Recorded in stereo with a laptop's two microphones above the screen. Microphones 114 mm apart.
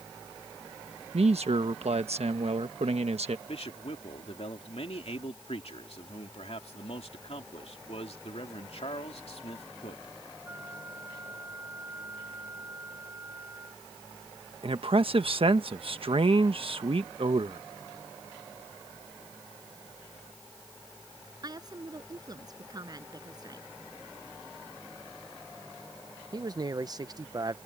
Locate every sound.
1.1 s a man speaking: 65° right (ahead or behind)
3.5 s a man speaking: 60° left (ahead or behind)
10.4 s a flute: 15° right (ahead or behind)
14.6 s a man speaking: 50° right (ahead or behind)
21.4 s a woman speaking: 35° right (ahead or behind)
26.3 s a man speaking: 35° right (ahead or behind)